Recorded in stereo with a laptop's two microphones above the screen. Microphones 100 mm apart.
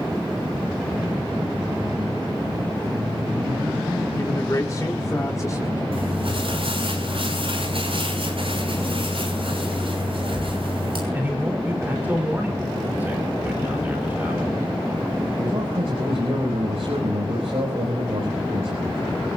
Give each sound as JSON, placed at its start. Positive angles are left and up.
{"t": 4.1, "sound": "a man speaking", "side_deg": 35, "distance_m": 3.0}
{"t": 5.9, "sound": "crumpling", "side_deg": -65, "distance_m": 6.0}
{"t": 11.1, "sound": "a man speaking", "side_deg": -20, "distance_m": 3.0}
{"t": 15.4, "sound": "a man speaking", "side_deg": -80, "distance_m": 5.0}